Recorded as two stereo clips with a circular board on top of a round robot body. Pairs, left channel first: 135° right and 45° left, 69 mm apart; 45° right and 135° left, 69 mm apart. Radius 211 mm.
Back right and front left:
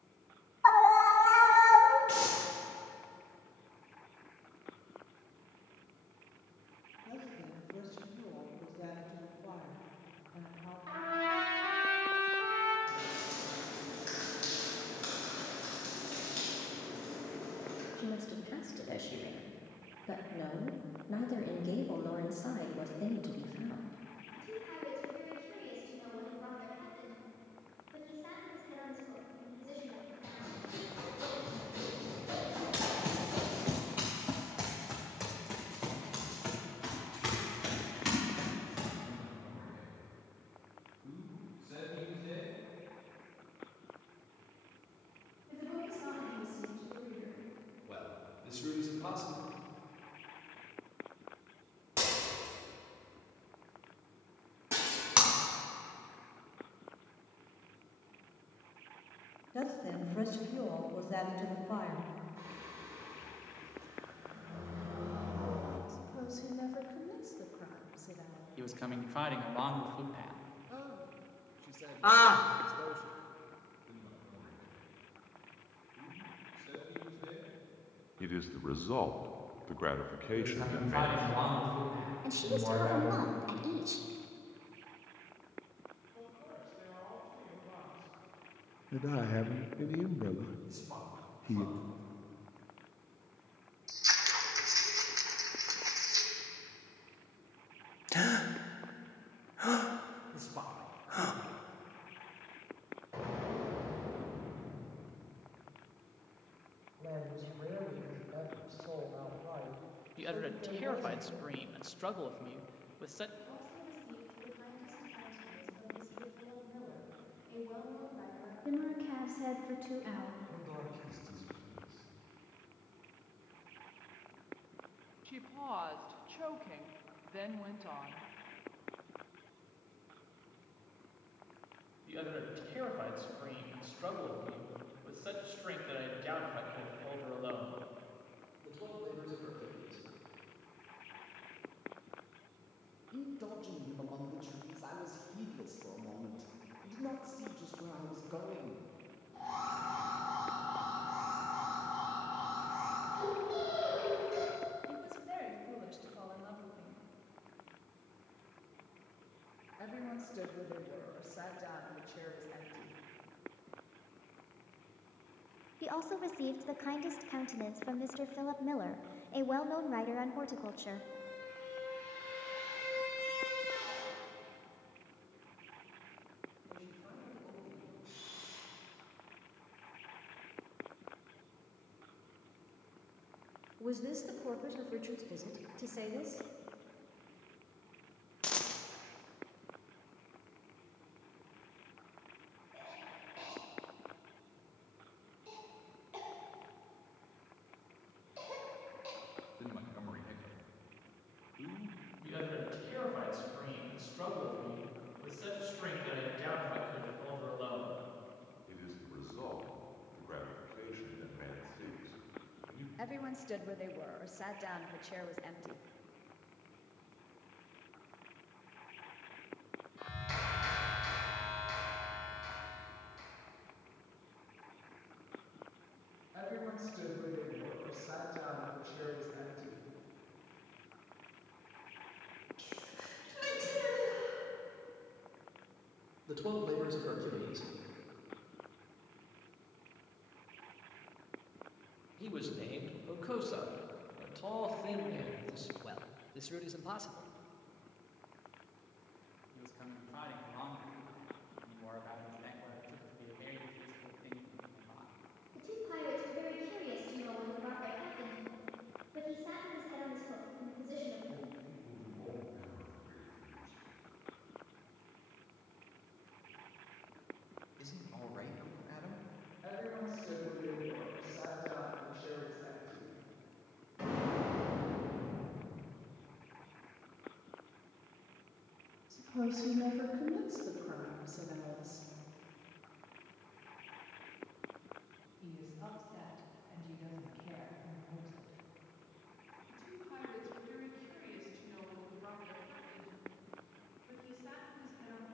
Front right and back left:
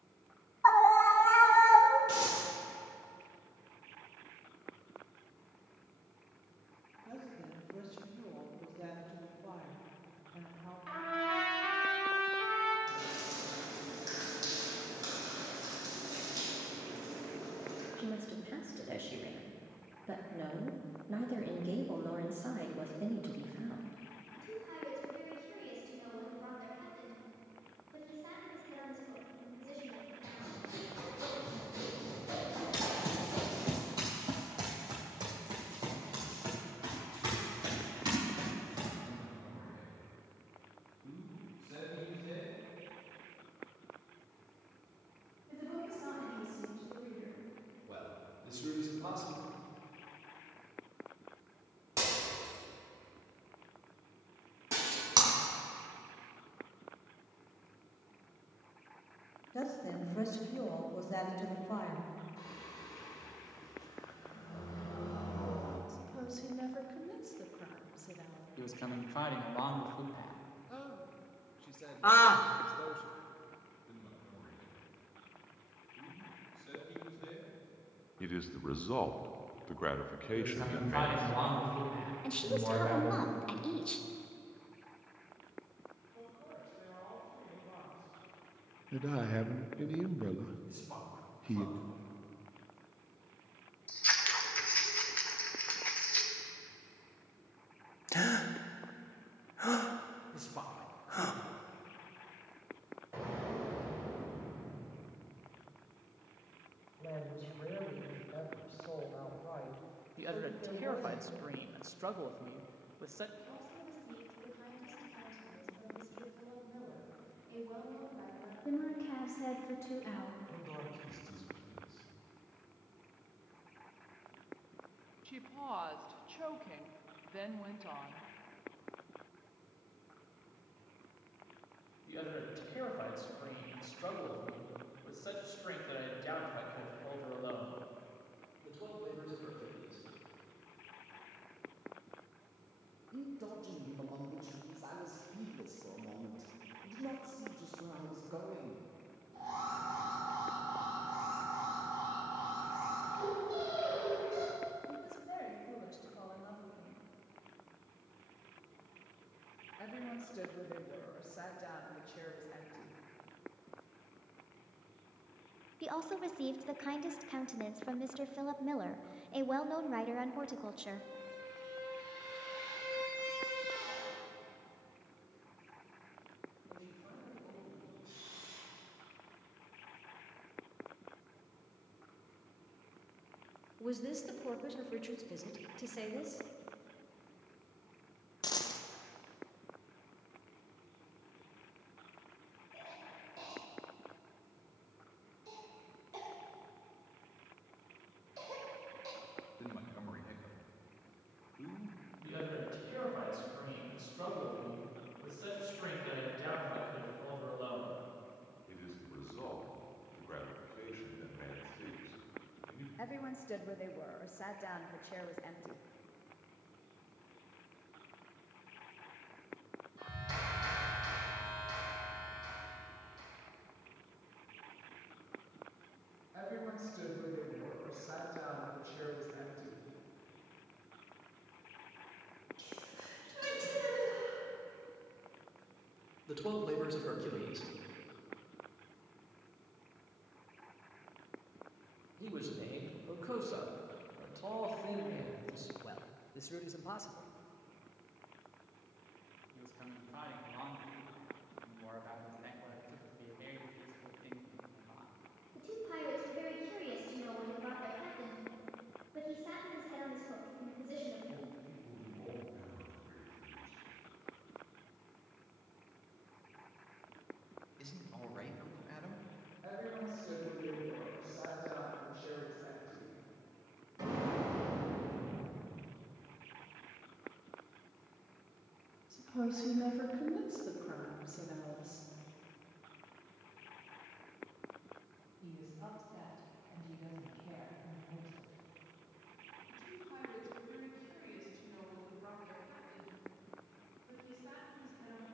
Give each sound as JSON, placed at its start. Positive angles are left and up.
{"t": 0.6, "sound": "a scream", "azimuth_deg": -80, "distance_m": 1.0}
{"t": 2.1, "sound": "a dropped coin", "azimuth_deg": 155, "distance_m": 4.0}
{"t": 7.0, "sound": "a woman speaking", "azimuth_deg": -155, "distance_m": 1.7}
{"t": 10.9, "sound": "a trumpet", "azimuth_deg": 55, "distance_m": 2.5}
{"t": 12.9, "sound": "dripping", "azimuth_deg": 150, "distance_m": 4.0}
{"t": 18.0, "sound": "a woman speaking", "azimuth_deg": -170, "distance_m": 1.2}
{"t": 24.3, "sound": "a woman speaking", "azimuth_deg": 150, "distance_m": 4.0}
{"t": 30.2, "sound": "sawing", "azimuth_deg": 105, "distance_m": 4.0}
{"t": 32.7, "sound": "running footsteps", "azimuth_deg": -25, "distance_m": 0.9}
{"t": 39.0, "sound": "a man speaking", "azimuth_deg": 115, "distance_m": 4.0}
{"t": 45.5, "sound": "a woman speaking", "azimuth_deg": 110, "distance_m": 4.0}
{"t": 47.9, "sound": "a man speaking", "azimuth_deg": 140, "distance_m": 3.5}
{"t": 52.0, "sound": "breaking glass", "azimuth_deg": 95, "distance_m": 3.0}
{"t": 55.2, "sound": "breaking glass", "azimuth_deg": 120, "distance_m": 1.1}
{"t": 59.5, "sound": "a woman speaking", "azimuth_deg": -80, "distance_m": 1.7}
{"t": 62.4, "sound": "singing", "azimuth_deg": -5, "distance_m": 0.7}
{"t": 65.9, "sound": "a woman speaking", "azimuth_deg": -145, "distance_m": 1.8}
{"t": 68.6, "sound": "a man speaking", "azimuth_deg": -40, "distance_m": 1.1}
{"t": 70.7, "sound": "a man speaking", "azimuth_deg": 25, "distance_m": 1.1}
{"t": 72.0, "sound": "a scream", "azimuth_deg": -90, "distance_m": 0.8}
{"t": 73.9, "sound": "a man speaking", "azimuth_deg": 35, "distance_m": 2.5}
{"t": 78.2, "sound": "a man speaking", "azimuth_deg": -100, "distance_m": 0.8}
{"t": 80.3, "sound": "a man speaking", "azimuth_deg": 75, "distance_m": 3.0}
{"t": 82.2, "sound": "a woman speaking", "azimuth_deg": 30, "distance_m": 1.2}
{"t": 86.1, "sound": "a man speaking", "azimuth_deg": 135, "distance_m": 3.0}
{"t": 88.9, "sound": "a man speaking", "azimuth_deg": -155, "distance_m": 0.8}
{"t": 90.7, "sound": "a man speaking", "azimuth_deg": 75, "distance_m": 2.5}
{"t": 93.9, "sound": "scissors", "azimuth_deg": 20, "distance_m": 1.1}
{"t": 98.1, "sound": "a gasp", "azimuth_deg": -90, "distance_m": 0.6}
{"t": 100.3, "sound": "a man speaking", "azimuth_deg": 60, "distance_m": 1.2}
{"t": 103.1, "sound": "an explosion", "azimuth_deg": 90, "distance_m": 3.5}
{"t": 107.0, "sound": "a woman speaking", "azimuth_deg": 20, "distance_m": 2.5}
{"t": 110.2, "sound": "a man speaking", "azimuth_deg": 130, "distance_m": 0.7}
{"t": 113.4, "sound": "a woman speaking", "azimuth_deg": 175, "distance_m": 3.5}
{"t": 118.7, "sound": "a woman speaking", "azimuth_deg": -5, "distance_m": 1.3}
{"t": 120.5, "sound": "a man speaking", "azimuth_deg": 40, "distance_m": 2.5}
{"t": 125.2, "sound": "a woman speaking", "azimuth_deg": 85, "distance_m": 0.8}
{"t": 132.1, "sound": "a man speaking", "azimuth_deg": -15, "distance_m": 1.7}
{"t": 138.6, "sound": "a man speaking", "azimuth_deg": 95, "distance_m": 2.5}
{"t": 143.1, "sound": "a man speaking", "azimuth_deg": 130, "distance_m": 1.2}
{"t": 149.3, "sound": "an alarm", "azimuth_deg": 140, "distance_m": 4.5}
{"t": 154.9, "sound": "a woman speaking", "azimuth_deg": -35, "distance_m": 1.6}
{"t": 159.8, "sound": "a woman speaking", "azimuth_deg": -105, "distance_m": 1.3}
{"t": 165.8, "sound": "a woman speaking", "azimuth_deg": -155, "distance_m": 0.7}
{"t": 170.9, "sound": "a squeak", "azimuth_deg": 160, "distance_m": 3.5}
{"t": 176.7, "sound": "a woman speaking", "azimuth_deg": 135, "distance_m": 4.0}
{"t": 178.0, "sound": "a camera shutter", "azimuth_deg": 140, "distance_m": 4.0}
{"t": 183.8, "sound": "a woman speaking", "azimuth_deg": 45, "distance_m": 1.3}
{"t": 188.4, "sound": "a dropped coin", "azimuth_deg": -60, "distance_m": 0.6}
{"t": 192.7, "sound": "a cough", "azimuth_deg": 110, "distance_m": 2.5}
{"t": 199.6, "sound": "a man speaking", "azimuth_deg": -85, "distance_m": 1.4}
{"t": 202.2, "sound": "a man speaking", "azimuth_deg": 135, "distance_m": 4.5}
{"t": 208.7, "sound": "a man speaking", "azimuth_deg": -95, "distance_m": 1.9}
{"t": 213.0, "sound": "a woman speaking", "azimuth_deg": -45, "distance_m": 0.7}
{"t": 220.0, "sound": "a clap", "azimuth_deg": 135, "distance_m": 4.5}
{"t": 226.3, "sound": "a woman speaking", "azimuth_deg": 90, "distance_m": 3.5}
{"t": 232.6, "sound": "a sneeze", "azimuth_deg": 145, "distance_m": 4.0}
{"t": 236.3, "sound": "a man speaking", "azimuth_deg": 45, "distance_m": 2.0}
{"t": 242.2, "sound": "a man speaking", "azimuth_deg": 140, "distance_m": 1.8}
{"t": 245.8, "sound": "a man speaking", "azimuth_deg": -60, "distance_m": 0.9}
{"t": 249.6, "sound": "a man speaking", "azimuth_deg": -175, "distance_m": 1.8}
{"t": 255.6, "sound": "a woman speaking", "azimuth_deg": 85, "distance_m": 2.0}
{"t": 261.3, "sound": "a man speaking", "azimuth_deg": 180, "distance_m": 3.0}
{"t": 267.8, "sound": "a man speaking", "azimuth_deg": -125, "distance_m": 1.7}
{"t": 269.6, "sound": "a woman speaking", "azimuth_deg": 145, "distance_m": 3.0}
{"t": 274.0, "sound": "an explosion", "azimuth_deg": 120, "distance_m": 5.0}
{"t": 279.1, "sound": "a woman speaking", "azimuth_deg": 65, "distance_m": 1.5}
{"t": 285.4, "sound": "a woman speaking", "azimuth_deg": 125, "distance_m": 2.0}
{"t": 289.7, "sound": "a woman speaking", "azimuth_deg": 125, "distance_m": 4.0}